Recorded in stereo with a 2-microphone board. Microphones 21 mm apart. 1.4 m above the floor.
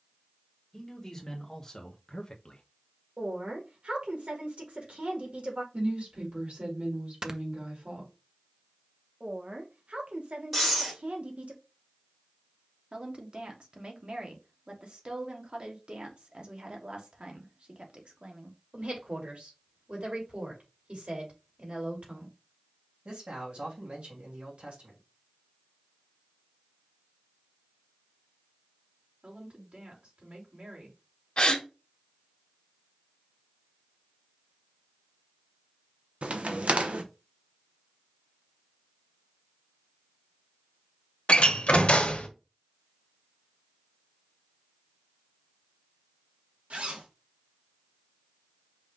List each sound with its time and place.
0.7 s a man speaking: 10° left (ahead or behind), 1.8 m; by 2.6 s 45° left (ahead or behind), 0.5 m
3.2 s a woman speaking: 75° right (ahead or behind), 1.6 m
5.7 s a woman speaking: 75° right (ahead or behind), 2.5 m
7.2 s snoring: 30° right (ahead or behind), 0.5 m
9.2 s a woman speaking: 75° right (ahead or behind), 1.3 m
10.5 s breathing: 5° right (ahead or behind), 1.6 m
12.9 s a woman speaking: 55° right (ahead or behind), 1.4 m
18.7 s a woman speaking: 75° right (ahead or behind), 3 m
23.1 s a man speaking: 80° right, 3 m
29.2 s a woman speaking: 70° right (ahead or behind), 3 m
31.4 s a gasp: 45° left (ahead or behind), 1.2 m
36.2 s a crack: 70° right (ahead or behind), 0.7 m
41.3 s a door slam: 65° left (ahead or behind), 0.8 m
46.7 s a zipper: 80° right, 1.3 m